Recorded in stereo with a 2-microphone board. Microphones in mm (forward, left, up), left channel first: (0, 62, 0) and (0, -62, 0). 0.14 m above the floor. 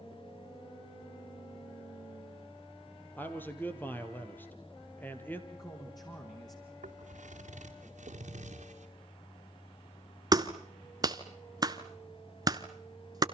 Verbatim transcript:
I was a good violinist, and if you call them charming as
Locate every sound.
3.2 s a man speaking: 15° left (ahead or behind), 3 m
5.5 s a man speaking: 30° left (ahead or behind), 6 m
6.8 s footsteps: 80° right, 3.5 m; by 8.8 s 65° right (ahead or behind), 4.5 m
10.3 s a clap: 30° right (ahead or behind), 1.3 m